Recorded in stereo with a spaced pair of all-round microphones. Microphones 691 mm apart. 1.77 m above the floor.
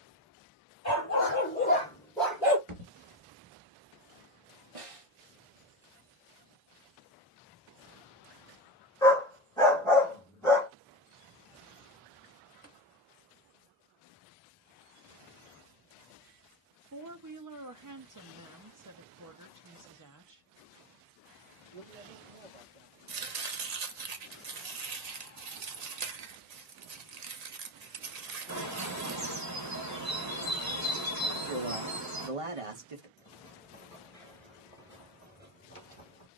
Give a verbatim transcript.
Four-wheeler or hansom, ma'am, said the porter to Missus Ash. What do I need to know about that? The lad asked if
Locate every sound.
0.8 s a dog barking: 25° left (ahead or behind), 1.7 m; by 2.6 s 5° right (ahead or behind), 1.3 m
2.7 s a thud: 25° right (ahead or behind), 1.9 m
4.8 s a snare drum: 50° right (ahead or behind), 1.0 m
9.0 s a dog barking: 5° left (ahead or behind), 1.2 m
12.6 s tapping: 15° right (ahead or behind), 2.0 m
16.9 s a woman speaking: 30° right (ahead or behind), 0.6 m
21.7 s a man speaking: 50° right (ahead or behind), 0.8 m
23.1 s chopping: 70° right (ahead or behind), 0.7 m
28.5 s a bird: 25° right (ahead or behind), 1.1 m
31.3 s a man speaking: 50° right (ahead or behind), 0.9 m
33.2 s footsteps: 20° left (ahead or behind), 1.9 m; by 36.3 s 25° right (ahead or behind), 1.9 m